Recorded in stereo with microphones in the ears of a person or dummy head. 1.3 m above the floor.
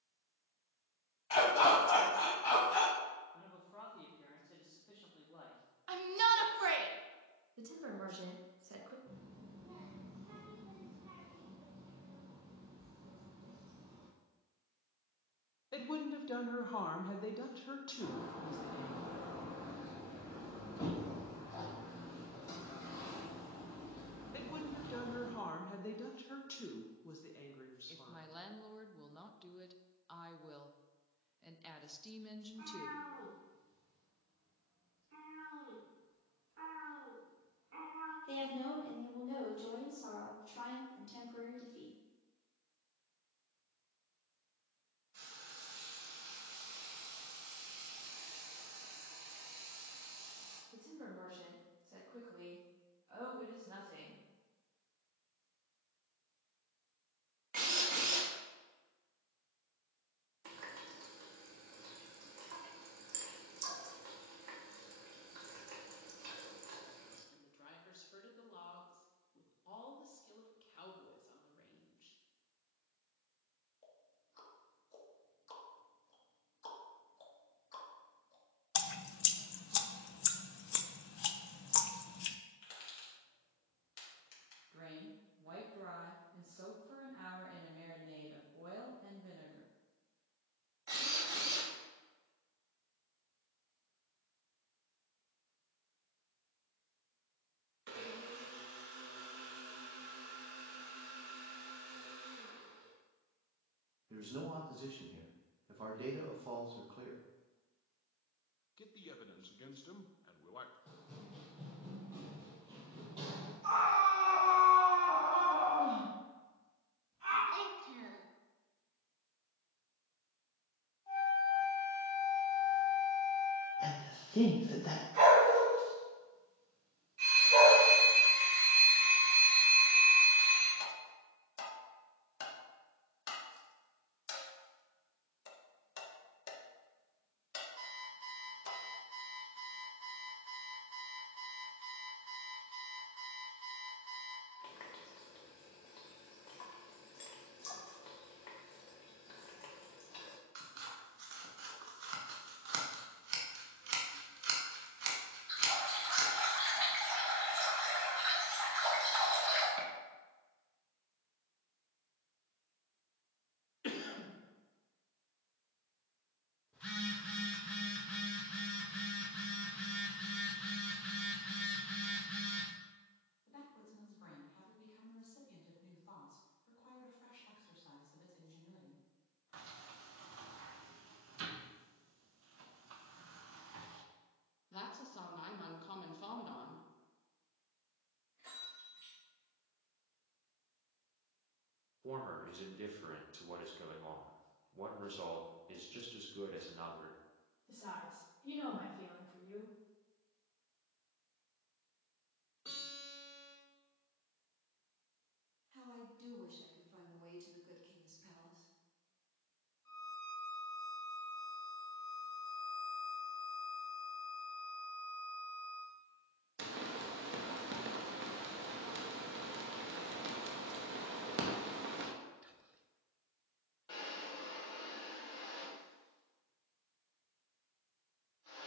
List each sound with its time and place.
1.3 s a dog barking: 35° left (ahead or behind), 2.5 m; by 2.9 s 15° left (ahead or behind), 4 m
3.3 s a man speaking: 10° left (ahead or behind), 1.4 m
5.9 s a shout: 80° right, 0.9 m
7.6 s a woman speaking: 80° right, 0.9 m
9.1 s a child speaking: 25° right (ahead or behind), 0.7 m
15.7 s a woman speaking: 20° left (ahead or behind), 0.6 m
18.0 s a door slam: 20° left (ahead or behind), 2.5 m
24.3 s a woman speaking: 15° left (ahead or behind), 0.8 m
27.9 s a woman speaking: centre (ahead or behind), 0.6 m
32.4 s a cat meowing: 70° right (ahead or behind), 3 m
38.3 s a woman speaking: 35° left (ahead or behind), 2.5 m
45.1 s frying: 55° right (ahead or behind), 0.9 m
50.7 s a woman speaking: 25° right (ahead or behind), 1.8 m
57.5 s a drill: 45° right (ahead or behind), 1.0 m
60.5 s a running tap: 55° right (ahead or behind), 1.3 m
67.3 s a woman speaking: 40° left (ahead or behind), 1.4 m
73.8 s ticking: 45° left (ahead or behind), 1.8 m
78.8 s dripping: 60° left (ahead or behind), 0.5 m
82.6 s tapping: 60° left (ahead or behind), 2.5 m
84.7 s a woman speaking: 60° right (ahead or behind), 1.2 m
90.9 s a drill: 20° right (ahead or behind), 3.5 m
97.9 s a blender: 60° right (ahead or behind), 1.1 m
104.1 s a man speaking: 30° right (ahead or behind), 1.2 m
108.8 s a man speaking: 25° left (ahead or behind), 0.6 m
110.9 s running footsteps: 15° left (ahead or behind), 1.8 m; by 113.5 s 30° right (ahead or behind), 3 m
113.6 s a scream: 25° right (ahead or behind), 1.2 m
117.5 s a child speaking: 55° right (ahead or behind), 0.7 m
121.1 s a flute: 25° left (ahead or behind), 2.5 m
123.8 s a woman speaking: 30° left (ahead or behind), 1.0 m
125.2 s a dog barking: 35° right (ahead or behind), 1.4 m
127.2 s a phone ringing: 40° right (ahead or behind), 1.8 m
130.8 s tapping: 65° left (ahead or behind), 1.5 m
137.8 s an alarm clock: 80° right, 2 m
144.6 s a running tap: 30° left (ahead or behind), 0.7 m
150.6 s scissors: 60° right (ahead or behind), 0.9 m
155.5 s a running tap: 15° right (ahead or behind), 3.5 m
159.8 s a gunshot: 25° right (ahead or behind), 0.8 m
163.8 s a cough: 70° left (ahead or behind), 1.2 m
166.7 s a phone buzzing: 10° left (ahead or behind), 0.7 m
173.5 s a woman speaking: 50° left (ahead or behind), 3 m
179.5 s a sliding door: 70° right (ahead or behind), 0.7 m
184.7 s a woman speaking: 35° left (ahead or behind), 1.2 m
188.4 s a bell: 15° right (ahead or behind), 2.5 m
192.0 s a man speaking: 40° right (ahead or behind), 0.9 m
197.7 s a woman speaking: 20° left (ahead or behind), 2.5 m
202.7 s a guitar: 10° left (ahead or behind), 2.5 m
205.7 s a woman speaking: 45° right (ahead or behind), 1.8 m
209.8 s a violin: 25° left (ahead or behind), 2 m
216.6 s a pop: 60° right (ahead or behind), 0.9 m
222.4 s whispering: 5° right (ahead or behind), 0.8 m
223.9 s a drawer: 25° left (ahead or behind), 2 m